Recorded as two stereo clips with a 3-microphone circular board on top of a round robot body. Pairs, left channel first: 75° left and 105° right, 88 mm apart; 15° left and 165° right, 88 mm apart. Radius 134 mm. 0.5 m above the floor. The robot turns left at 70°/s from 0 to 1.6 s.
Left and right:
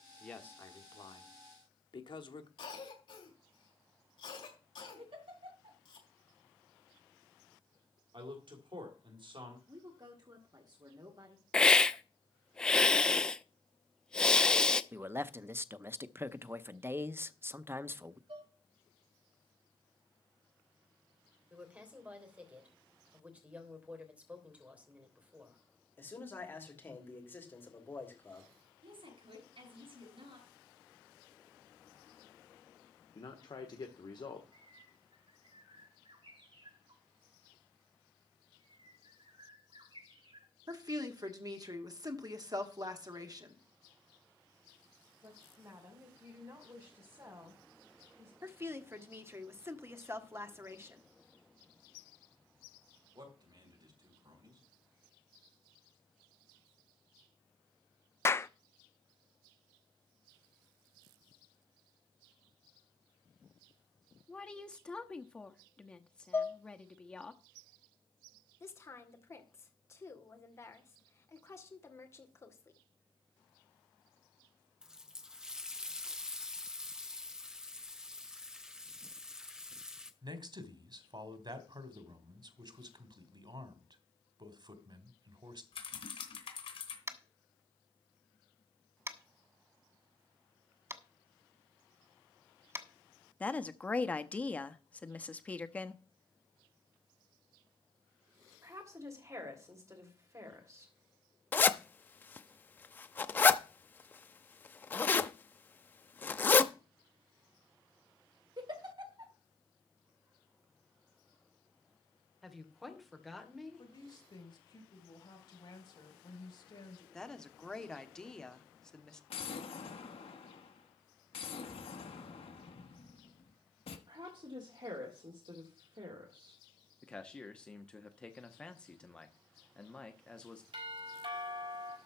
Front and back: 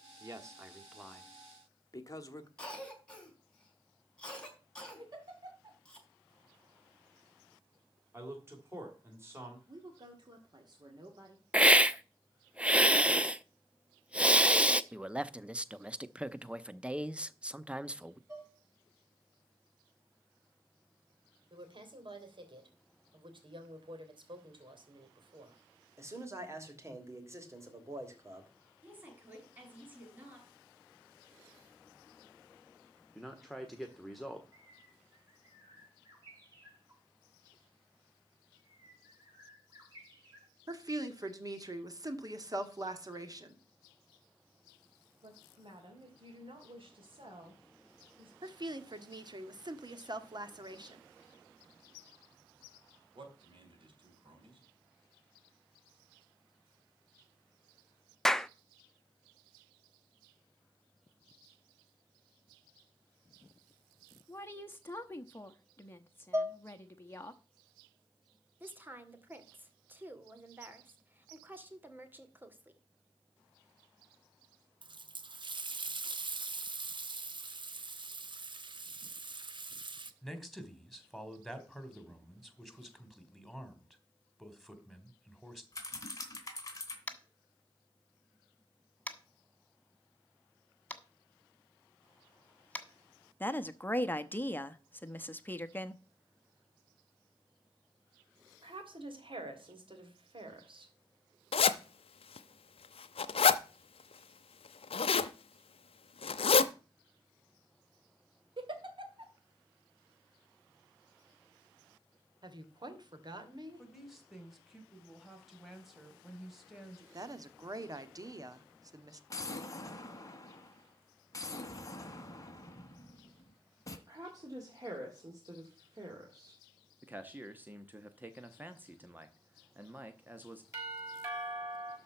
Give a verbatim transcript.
Yes, I reply, because we're... I looked to port and sung, we will go to a place where nobody... We were left in this domestic purgatory for days, sometimes for weeks. We were passing by the thicket, of which the young reporter had spoken to us a minute before. As soon as I ascertained the existence of a boys' club... Yes, I could, as easy as not. Do not try to get the result. Her feeling for Dmitri was simply a self-laceration. But, madam, if you do not wish to sell... Her feeling for Dmitri was simply a self-laceration. What demanded his two cronies? What are you stopping for? Demanded Sam, ready to be off. This time the prince, too, was embarrassed and questioned the merchant closely. Next to these followed that part of the Romans which was completely armed, both footmen and horsemen. That is a great idea, said Missus Peterkin. Perhaps it is Harris instead of Ferris. Have you quite forgotten me? For these things, Cupid will have to answer when he stands... That is a great idea, said Miss... Perhaps it is Harris instead of Ferris. The cashier seemed to have taken a fancy to Mike, and Mike, as was...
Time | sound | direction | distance
0.2 | a man speaking | 160° left | 1.6 m
2.6 | a cough | 95° left | 5 m
5.0 | a giggle | 125° right | 2.5 m
8.1 | a man speaking | 105° right | 3 m
9.7 | a woman speaking | 135° right | 2.0 m
11.5 | a hiss | 140° left | 0.8 m
14.9 | a man speaking | 105° right | 0.8 m
18.3 | dishes clattering | 110° right | 5.5 m
21.5 | a woman speaking | straight behind | 3 m
26.0 | a man speaking | 140° left | 3 m
28.8 | a woman speaking | 95° right | 5.5 m
33.1 | a man speaking | 105° left | 1.4 m
34.5 | a bird | 115° right | 3.5 m
40.7 | a woman speaking | 135° right | 1.8 m
45.2 | a woman speaking | 155° right | 3 m
48.4 | a woman speaking | 160° right | 1.5 m
53.1 | a man speaking | 140° right | 4.5 m
58.2 | a clap | 95° left | 0.7 m
64.3 | a woman speaking | 10° left | 1.1 m
66.3 | dishes clattering | 140° left | 0.7 m
68.6 | a woman speaking | 130° left | 2 m
74.8 | a running tap | 175° left | 1.0 m
80.2 | a man speaking | 75° right | 1.9 m
85.7 | typing on a keyboard | 70° left | 3 m
87.1 | tapping | 55° right | 1.7 m
93.4 | a woman speaking | 30° left | 1.1 m
98.6 | a woman speaking | 160° right | 3.5 m
101.5 | a zipper | 5° left | 0.5 m
108.6 | a giggle | 140° right | 2.0 m
112.4 | a woman speaking | 165° left | 2.5 m
113.8 | a woman speaking | 110° left | 3.5 m
117.1 | a woman speaking | 155° left | 1.3 m
119.3 | an explosion | 70° left | 1.2 m
124.1 | a woman speaking | 120° right | 2.5 m
127.0 | a man speaking | 145° left | 1.3 m
130.7 | a doorbell | 105° right | 6 m